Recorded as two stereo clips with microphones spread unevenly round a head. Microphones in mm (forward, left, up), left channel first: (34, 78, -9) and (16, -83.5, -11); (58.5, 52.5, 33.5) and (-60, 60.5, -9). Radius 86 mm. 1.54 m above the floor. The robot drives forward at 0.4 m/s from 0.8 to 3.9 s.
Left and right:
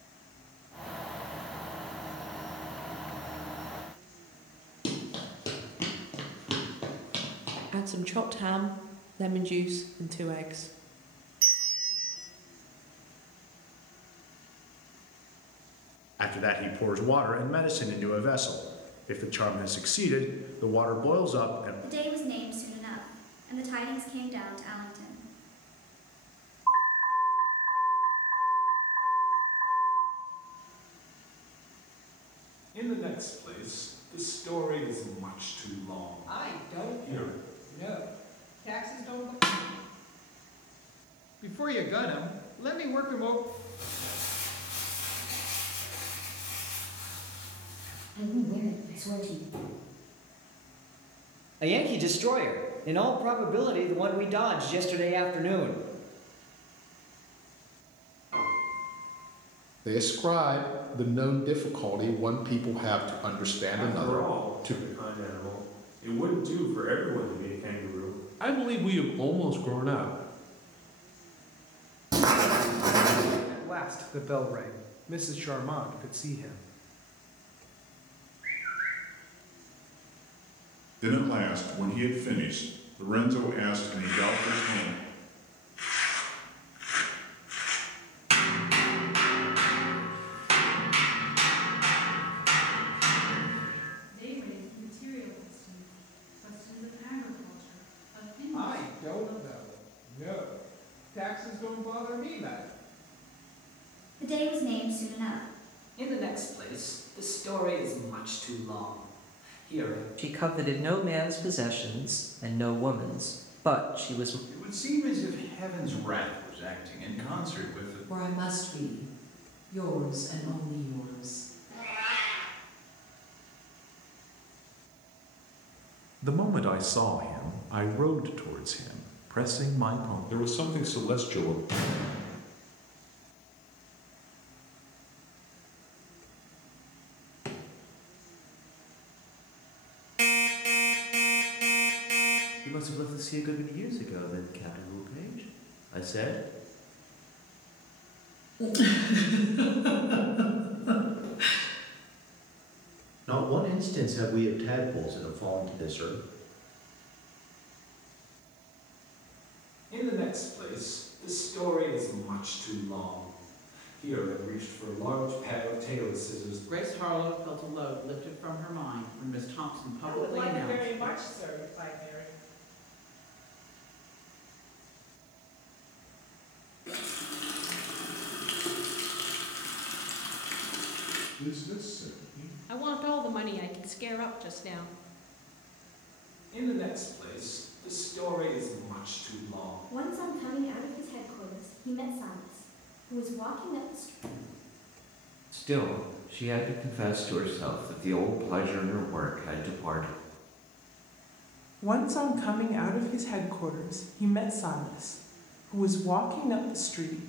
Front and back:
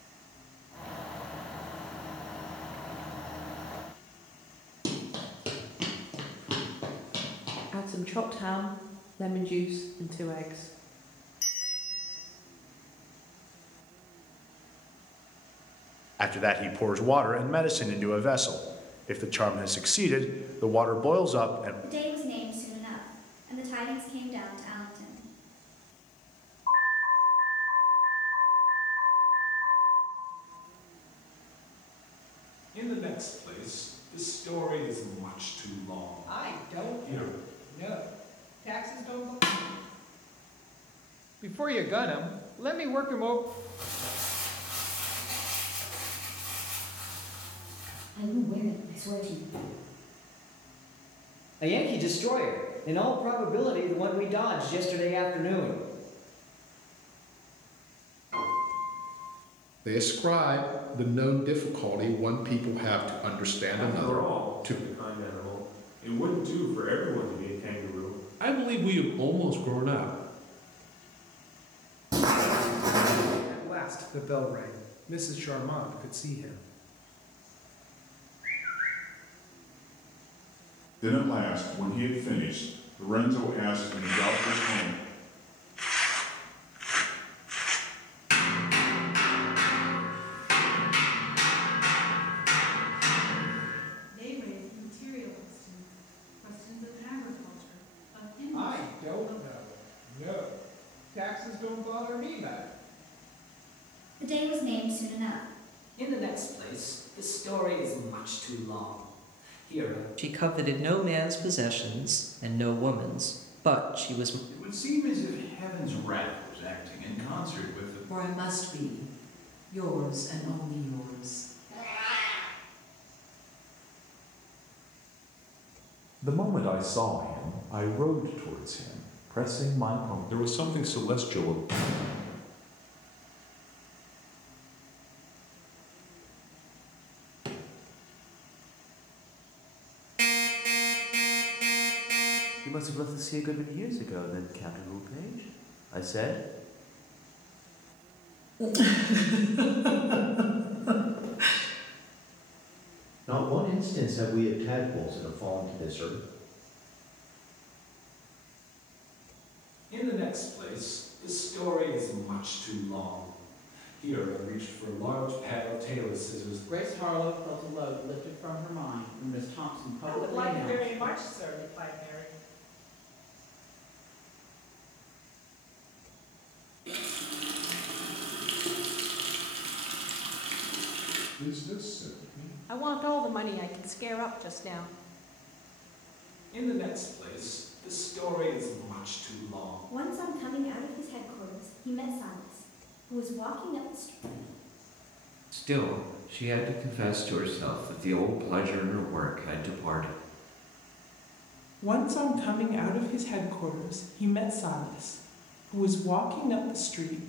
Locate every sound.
4.8 s running footsteps: 105° left, 1.8 m; by 7.6 s 25° right, 2.5 m
7.7 s a woman speaking: 60° right, 0.5 m
11.4 s a bell: 60° right, 0.7 m
16.2 s a man speaking: 95° left, 0.6 m
21.8 s a woman speaking: 135° right, 1.0 m
26.7 s an alarm: 5° left, 2.5 m
32.7 s a man speaking: 5° left, 1.9 m
36.3 s a woman speaking: 25° left, 1.4 m
39.4 s a snare drum: straight ahead, 0.9 m
41.4 s a woman speaking: 95° left, 0.5 m
43.5 s crumpling: 75° left, 2 m
48.1 s a woman speaking: 145° right, 2.5 m
49.5 s a squeak: 30° right, 2.5 m
51.6 s a woman speaking: 45° right, 0.7 m
58.3 s a piano: 145° right, 2.5 m
59.9 s a man speaking: 160° right, 0.7 m
63.8 s a man speaking: 30° right, 2.5 m
68.4 s a man speaking: 175° left, 0.7 m
72.1 s writing: 110° right, 0.5 m
73.5 s a man speaking: 15° right, 0.8 m
78.4 s a bird: 125° right, 2.5 m
81.0 s a man speaking: 70° right, 1.1 m
83.9 s tearing paper: 80° left, 0.8 m
88.3 s hammering: 45° right, 1.2 m
94.1 s a woman speaking: 15° left, 3 m
98.5 s a woman speaking: 160° left, 1.0 m
104.2 s a woman speaking: 165° left, 2 m
106.0 s a man speaking: straight ahead, 3 m
110.2 s a man speaking: 175° right, 0.5 m
114.5 s a man speaking: 10° right, 3 m
118.1 s a woman speaking: 15° left, 2 m
121.7 s a cat meowing: 25° right, 2.5 m
126.2 s a man speaking: 105° right, 0.7 m
130.3 s a man speaking: 35° left, 0.8 m
131.7 s an explosion: 25° left, 1.6 m
137.4 s a drawer: 130° left, 0.7 m
140.2 s an alarm clock: 135° right, 1.1 m
142.7 s a man speaking: 55° left, 0.8 m
148.6 s a giggle: 100° left, 1.3 m
153.3 s a man speaking: 110° right, 1.4 m
159.9 s a man speaking: 10° left, 3 m
166.7 s a woman speaking: 110° right, 1.5 m
170.1 s a woman speaking: 35° left, 2.5 m
176.9 s a running tap: 140° left, 0.6 m
181.4 s a man speaking: 40° left, 2.5 m
182.7 s a woman speaking: 55° left, 0.7 m
186.5 s a man speaking: 25° left, 3 m
189.9 s a woman speaking: 35° left, 2.5 m
194.2 s a squeak: 10° right, 0.8 m
195.5 s a man speaking: 175° right, 0.7 m
201.8 s a woman speaking: 10° left, 0.9 m